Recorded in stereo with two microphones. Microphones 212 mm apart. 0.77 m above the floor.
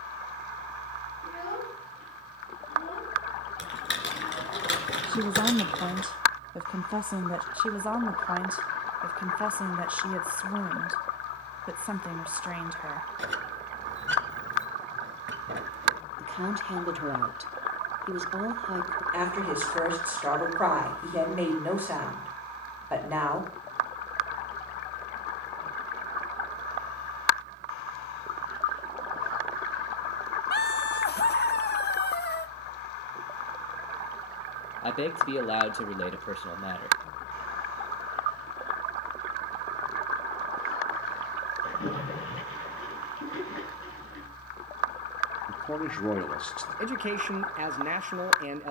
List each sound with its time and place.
1.2 s a child speaking: 45° left (ahead or behind), 4.5 m; by 4.6 s 25° left (ahead or behind), 8 m
3.6 s typing on a keyboard: 60° left (ahead or behind), 3.5 m
5.1 s a woman speaking: 20° right (ahead or behind), 0.6 m
7.5 s a woman speaking: 5° right (ahead or behind), 0.9 m
13.2 s a squeak: 65° right (ahead or behind), 0.9 m
16.2 s a woman speaking: 30° right (ahead or behind), 1.6 m
19.1 s a woman speaking: 10° right (ahead or behind), 4 m
30.5 s laughter: 50° left (ahead or behind), 1.1 m
34.8 s a man speaking: 30° left (ahead or behind), 1.1 m
41.6 s a splash: 80° left, 5 m
45.5 s a man speaking: 5° left (ahead or behind), 1.8 m
46.8 s a man speaking: 35° right (ahead or behind), 0.9 m